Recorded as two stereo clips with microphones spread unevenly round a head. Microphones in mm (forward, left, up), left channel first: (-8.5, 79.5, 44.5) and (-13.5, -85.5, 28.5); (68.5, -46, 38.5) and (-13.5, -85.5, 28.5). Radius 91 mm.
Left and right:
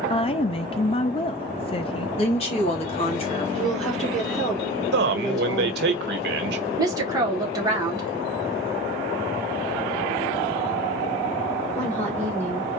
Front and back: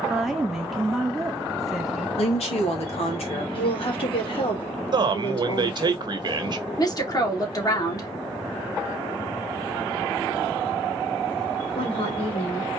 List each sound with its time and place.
0.1 s a woman speaking: 125° left, 0.5 m
2.2 s a woman speaking: 30° left, 1.7 m
3.5 s a woman speaking: straight ahead, 2.5 m
4.9 s a man speaking: 115° right, 1.2 m
6.8 s a woman speaking: 25° right, 1.6 m
11.8 s a woman speaking: 10° left, 2.5 m